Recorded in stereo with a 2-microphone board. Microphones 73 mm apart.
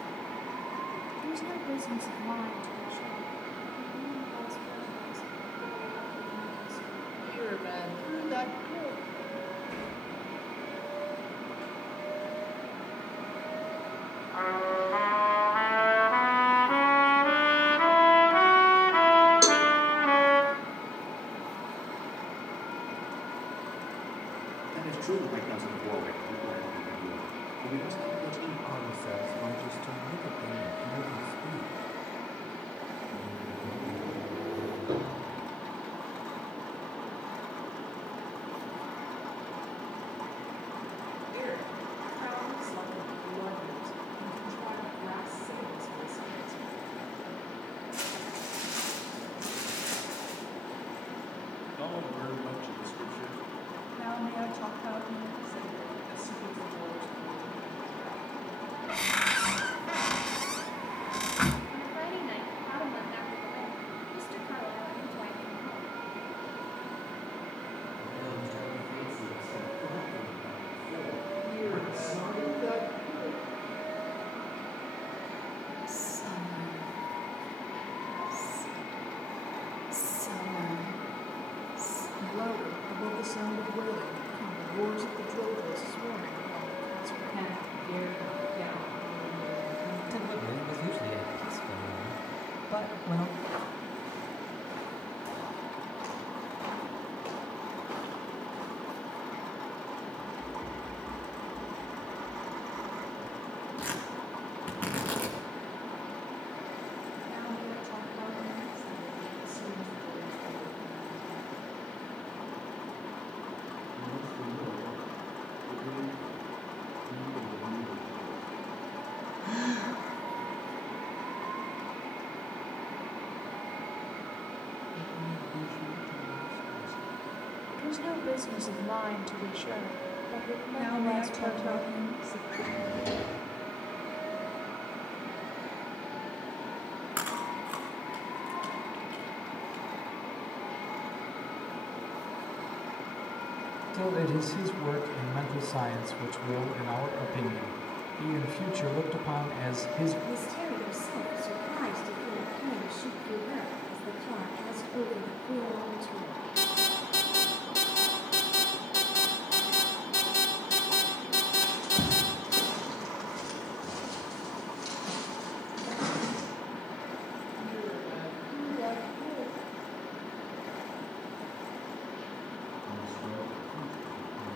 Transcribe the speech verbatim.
There's no business of mine to control. Here, man, through that door. That is true, my cousin of Warwick. We must not let him on us as much as to look at them and hear them speak. Here, crowns like a bloodroot, you can try to brass sails for this hit. Don't learn much of the scripture. Now may I talk about him and say that as soon as the Lord's the sound of wailing, come the roars of the drill bells swarming along the castle. Pat dared not down to look. It was usually a peaceful moment, but well. It was no business of mine, to be sure, but with now may I talk about him? Still, it is his work in mental science which will, in our opinion, be in future looked upon as his... Miss Terry herself was surprised to feel a pen shoot through her as the car passed over the queer old road.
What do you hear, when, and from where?
1.2 s a woman speaking: centre (ahead or behind), 1.1 m; by 7.1 s 55° right (ahead or behind), 3.5 m
7.2 s a woman speaking: 15° left (ahead or behind), 1.0 m
9.7 s a sliding door: 5° right (ahead or behind), 9.5 m
14.3 s a trumpet: 25° left (ahead or behind), 2 m
19.4 s a cowbell: 55° right (ahead or behind), 0.5 m
24.7 s a man speaking: 35° right (ahead or behind), 3 m
28.6 s a woman speaking: 25° left (ahead or behind), 1.3 m
33.1 s a microwave: 20° right (ahead or behind), 7.5 m
34.9 s a piano: 65° right (ahead or behind), 1.7 m
41.3 s a woman speaking: 45° right (ahead or behind), 3.5 m
47.9 s crumpling: 10° right (ahead or behind), 6 m
51.8 s a man speaking: 30° left (ahead or behind), 1.5 m
54.0 s a woman speaking: 25° left (ahead or behind), 1.6 m
58.9 s a cupboard door: 10° left (ahead or behind), 0.7 m
61.7 s a woman speaking: 30° left (ahead or behind), 4.5 m
67.9 s a man speaking: 35° right (ahead or behind), 9.5 m
71.4 s a woman speaking: 30° left (ahead or behind), 9.5 m
75.9 s whispering: 50° left (ahead or behind), 2 m
82.2 s a woman speaking: 5° left (ahead or behind), 2 m
87.3 s a woman speaking: 15° right (ahead or behind), 7 m
90.1 s a man speaking: 40° left (ahead or behind), 1.4 m
93.4 s footsteps: 30° right (ahead or behind), 8.5 m; by 98.7 s 15° right (ahead or behind), 5.5 m
100.2 s running footsteps: 30° left (ahead or behind), 1.8 m; by 103.4 s 50° right (ahead or behind), 2 m
103.8 s tearing paper: 25° left (ahead or behind), 2.5 m
107.3 s a woman speaking: 20° right (ahead or behind), 7 m
114.0 s a man speaking: 45° right (ahead or behind), 3 m
119.4 s a gasp: 5° left (ahead or behind), 4.5 m
124.9 s a man speaking: 40° left (ahead or behind), 1.3 m
127.7 s a woman speaking: 10° right (ahead or behind), 0.9 m
130.8 s a woman speaking: centre (ahead or behind), 3 m
132.5 s a drawer: 30° left (ahead or behind), 3.5 m
137.2 s chewing: 25° right (ahead or behind), 2.5 m
143.9 s a man speaking: 15° left (ahead or behind), 1.4 m
150.2 s a woman speaking: 5° left (ahead or behind), 4 m
156.6 s an alarm: 45° left (ahead or behind), 5 m
161.6 s a drawer: centre (ahead or behind), 6.5 m
167.6 s a woman speaking: 20° left (ahead or behind), 7.5 m
172.8 s a man speaking: 65° right (ahead or behind), 7 m